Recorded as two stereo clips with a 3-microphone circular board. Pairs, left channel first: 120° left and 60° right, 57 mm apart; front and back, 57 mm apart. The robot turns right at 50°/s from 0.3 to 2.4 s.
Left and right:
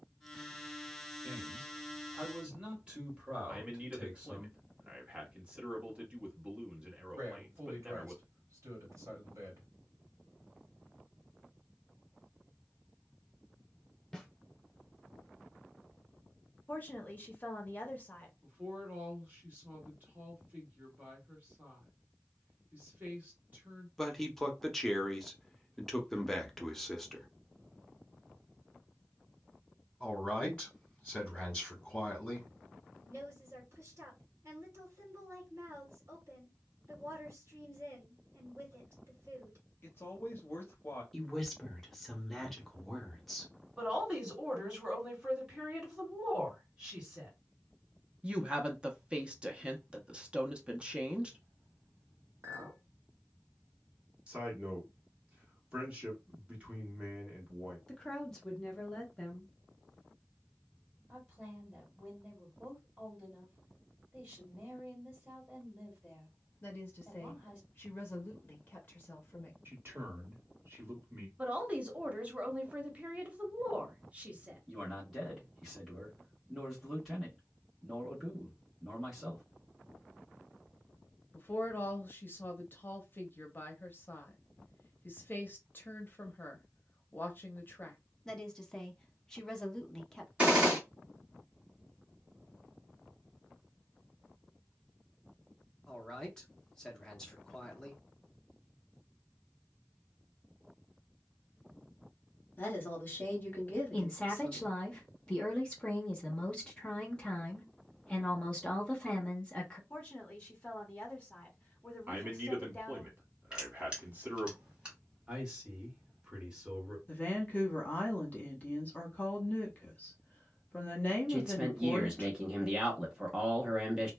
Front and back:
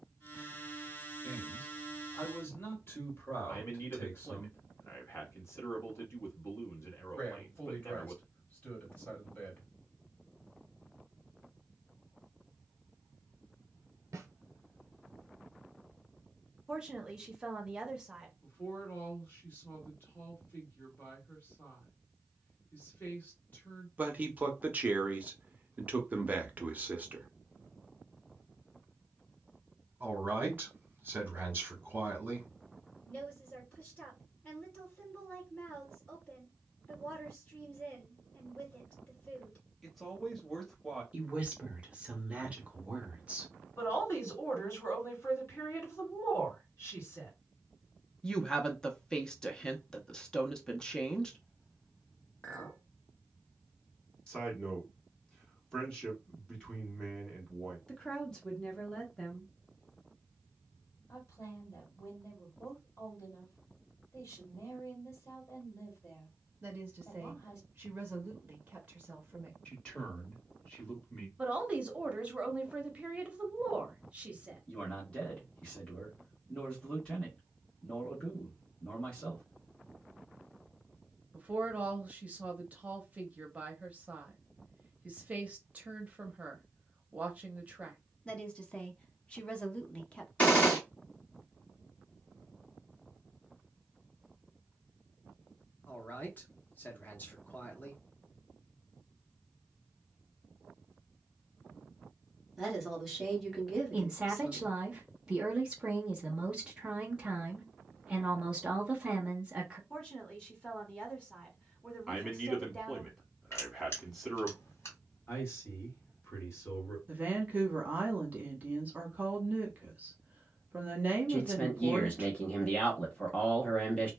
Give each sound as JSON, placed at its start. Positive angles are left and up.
{"t": 1.2, "sound": "a man speaking", "azimuth_deg": -55, "distance_m": 1.6}
{"t": 3.5, "sound": "a man speaking", "azimuth_deg": 5, "distance_m": 0.9}
{"t": 7.2, "sound": "a man speaking", "azimuth_deg": -60, "distance_m": 1.4}
{"t": 14.1, "sound": "a snare drum", "azimuth_deg": -155, "distance_m": 0.7}
{"t": 16.7, "sound": "a woman speaking", "azimuth_deg": 110, "distance_m": 0.7}
{"t": 18.4, "sound": "a woman speaking", "azimuth_deg": -25, "distance_m": 1.4}
{"t": 24.0, "sound": "a man speaking", "azimuth_deg": -160, "distance_m": 0.6}
{"t": 30.0, "sound": "a man speaking", "azimuth_deg": 175, "distance_m": 1.2}
{"t": 33.0, "sound": "a woman speaking", "azimuth_deg": -65, "distance_m": 1.6}
{"t": 39.8, "sound": "a man speaking", "azimuth_deg": 85, "distance_m": 0.8}
{"t": 41.1, "sound": "a woman speaking", "azimuth_deg": -155, "distance_m": 0.8}
{"t": 43.8, "sound": "a woman speaking", "azimuth_deg": 15, "distance_m": 1.7}
{"t": 48.2, "sound": "a woman speaking", "azimuth_deg": -40, "distance_m": 0.5}
{"t": 52.4, "sound": "a clink", "azimuth_deg": -60, "distance_m": 0.9}
{"t": 54.3, "sound": "a man speaking", "azimuth_deg": -40, "distance_m": 1.1}
{"t": 57.9, "sound": "a woman speaking", "azimuth_deg": 55, "distance_m": 0.6}
{"t": 61.1, "sound": "a woman speaking", "azimuth_deg": 10, "distance_m": 1.7}
{"t": 66.6, "sound": "a woman speaking", "azimuth_deg": 145, "distance_m": 0.6}
{"t": 69.7, "sound": "a man speaking", "azimuth_deg": -50, "distance_m": 1.2}
{"t": 71.4, "sound": "a woman speaking", "azimuth_deg": -115, "distance_m": 0.8}
{"t": 74.7, "sound": "a man speaking", "azimuth_deg": 20, "distance_m": 1.2}
{"t": 81.3, "sound": "a woman speaking", "azimuth_deg": 130, "distance_m": 0.7}
{"t": 88.2, "sound": "a woman speaking", "azimuth_deg": 50, "distance_m": 0.6}
{"t": 90.4, "sound": "a gunshot", "azimuth_deg": -20, "distance_m": 1.3}
{"t": 95.9, "sound": "a man speaking", "azimuth_deg": 45, "distance_m": 0.8}
{"t": 102.6, "sound": "a woman speaking", "azimuth_deg": 90, "distance_m": 1.2}
{"t": 103.9, "sound": "a woman speaking", "azimuth_deg": 145, "distance_m": 0.7}
{"t": 109.9, "sound": "a woman speaking", "azimuth_deg": 65, "distance_m": 0.9}
{"t": 112.1, "sound": "a man speaking", "azimuth_deg": -85, "distance_m": 1.2}
{"t": 113.5, "sound": "crushing", "azimuth_deg": 10, "distance_m": 1.8}
{"t": 115.3, "sound": "a man speaking", "azimuth_deg": 10, "distance_m": 1.4}
{"t": 117.1, "sound": "a woman speaking", "azimuth_deg": 145, "distance_m": 0.9}
{"t": 121.3, "sound": "a man speaking", "azimuth_deg": -5, "distance_m": 0.7}